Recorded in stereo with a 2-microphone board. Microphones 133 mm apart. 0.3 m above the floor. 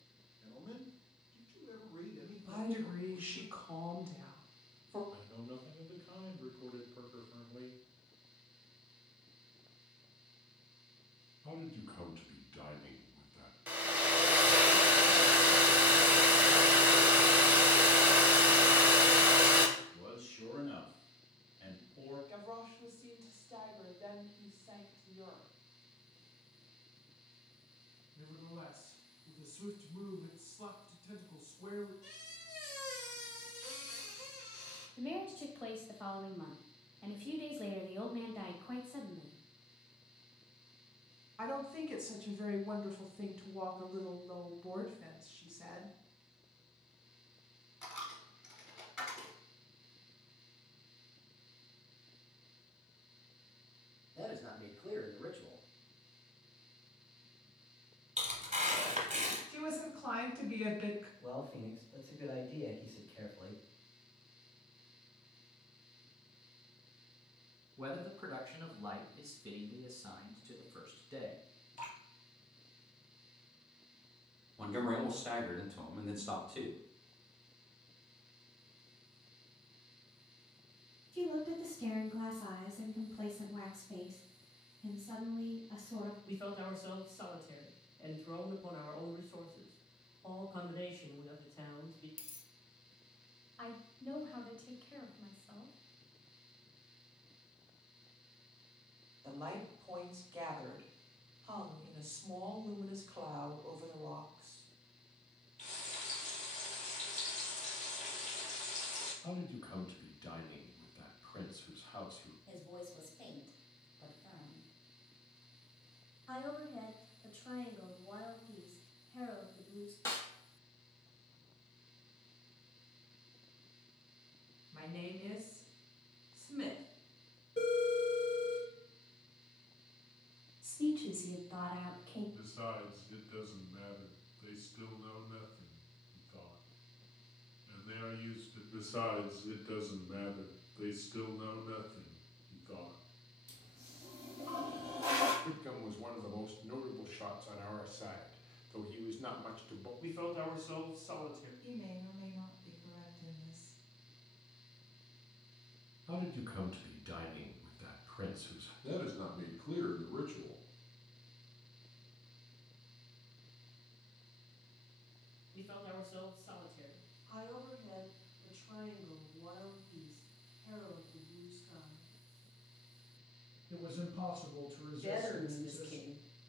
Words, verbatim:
Gentlemen, did you ever read anything? By degrees, she calmed down. For I know nothing of the kind, retorted Perker firmly. How did you come to be dining with that? Was sure enough. And poor Gavroche was seen to stagger, then he sank to the earth. Nevertheless, with a swift move, it slapped the tentacle squarely. The marriage took place the following month, and a few days later the old man died quite suddenly. I don't think it's such a very wonderful thing to walk a little low board fence, she said. That is not made clear in the ritual. She was inclined to be a bit... Well, Phoenix, that's a good idea, he said carefully. Whether the production of light is fittingly assigned to the first day. Montgomery almost staggered into him and then stopped too. He looked at the staring glass eyes and complacent wax face, and suddenly a sort of... We felt ourselves solitary and thrown upon our own resources. All combination of the towns be... I know how to take care of myself. The light points gathered, hung in a small luminous cloud over the rocks. How did you come to be dining with that prince whose house you... His voice was faint, but firm. High overhead, a triangle of wild geese heralded the blue sky. My name is Smith. Speeches he had thought out came. Besides, it doesn't matter. They still know nothing, he thought. And they are used to... Besides, it doesn't matter. They still know nothing, he thought. Whitcomb was one of the most notable shots on our side, though he was not much to boast. We felt ourselves solitary. You may or may not be correct in this. How did you come to be dining with that prince whose... That is not made clear in the ritual. We felt ourselves solitary. High overhead, a triangle of wild geese heralded the blue sky. It was impossible to resist. Better, Missus King.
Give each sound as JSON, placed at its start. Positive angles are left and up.
{"t": 0.4, "sound": "a man speaking", "side_deg": 10, "distance_m": 1.0}
{"t": 2.5, "sound": "a woman speaking", "side_deg": -15, "distance_m": 0.9}
{"t": 5.1, "sound": "a man speaking", "side_deg": -20, "distance_m": 1.1}
{"t": 11.4, "sound": "a man speaking", "side_deg": 30, "distance_m": 2.0}
{"t": 13.7, "sound": "a hair dryer", "side_deg": -15, "distance_m": 0.5}
{"t": 19.8, "sound": "a man speaking", "side_deg": 50, "distance_m": 1.7}
{"t": 22.3, "sound": "a woman speaking", "side_deg": -25, "distance_m": 1.1}
{"t": 28.1, "sound": "a man speaking", "side_deg": 50, "distance_m": 1.9}
{"t": 32.0, "sound": "a squeak", "side_deg": 70, "distance_m": 2.0}
{"t": 35.0, "sound": "a woman speaking", "side_deg": 15, "distance_m": 1.1}
{"t": 41.4, "sound": "a woman speaking", "side_deg": -5, "distance_m": 1.0}
{"t": 47.8, "sound": "a dropped coin", "side_deg": 0, "distance_m": 1.3}
{"t": 54.1, "sound": "a man speaking", "side_deg": 5, "distance_m": 1.3}
{"t": 58.2, "sound": "tearing paper", "side_deg": -65, "distance_m": 0.8}
{"t": 59.5, "sound": "a woman speaking", "side_deg": 0, "distance_m": 1.1}
{"t": 61.2, "sound": "a man speaking", "side_deg": 15, "distance_m": 1.5}
{"t": 67.8, "sound": "a man speaking", "side_deg": -15, "distance_m": 1.0}
{"t": 71.8, "sound": "dripping", "side_deg": 75, "distance_m": 1.9}
{"t": 74.6, "sound": "a man speaking", "side_deg": -5, "distance_m": 1.3}
{"t": 81.1, "sound": "a woman speaking", "side_deg": 25, "distance_m": 2.0}
{"t": 86.3, "sound": "a man speaking", "side_deg": 20, "distance_m": 1.4}
{"t": 92.2, "sound": "a dropped coin", "side_deg": 85, "distance_m": 0.6}
{"t": 93.6, "sound": "a woman speaking", "side_deg": 10, "distance_m": 1.0}
{"t": 99.2, "sound": "a woman speaking", "side_deg": -20, "distance_m": 1.1}
{"t": 105.6, "sound": "frying", "side_deg": 70, "distance_m": 2.5}
{"t": 109.2, "sound": "a man speaking", "side_deg": 30, "distance_m": 1.0}
{"t": 112.5, "sound": "a woman speaking", "side_deg": 40, "distance_m": 2.0}
{"t": 116.3, "sound": "a woman speaking", "side_deg": 10, "distance_m": 1.4}
{"t": 120.0, "sound": "a snare drum", "side_deg": 20, "distance_m": 1.0}
{"t": 124.7, "sound": "a woman speaking", "side_deg": -5, "distance_m": 1.1}
{"t": 127.6, "sound": "a phone ringing", "side_deg": 50, "distance_m": 1.9}
{"t": 130.6, "sound": "a woman speaking", "side_deg": 35, "distance_m": 1.8}
{"t": 132.3, "sound": "a man speaking", "side_deg": 45, "distance_m": 2.0}
{"t": 138.7, "sound": "a man speaking", "side_deg": 20, "distance_m": 1.1}
{"t": 143.5, "sound": "a toilet flushing", "side_deg": -25, "distance_m": 1.5}
{"t": 145.4, "sound": "a man speaking", "side_deg": -10, "distance_m": 1.0}
{"t": 150.0, "sound": "a man speaking", "side_deg": 35, "distance_m": 1.8}
{"t": 151.6, "sound": "a woman speaking", "side_deg": 50, "distance_m": 1.5}
{"t": 156.1, "sound": "a man speaking", "side_deg": -30, "distance_m": 1.3}
{"t": 158.8, "sound": "a man speaking", "side_deg": 50, "distance_m": 2.5}
{"t": 165.5, "sound": "a man speaking", "side_deg": 45, "distance_m": 1.9}
{"t": 167.3, "sound": "a woman speaking", "side_deg": 50, "distance_m": 2.0}
{"t": 173.7, "sound": "a man speaking", "side_deg": -35, "distance_m": 1.7}
{"t": 175.0, "sound": "a woman speaking", "side_deg": 55, "distance_m": 1.9}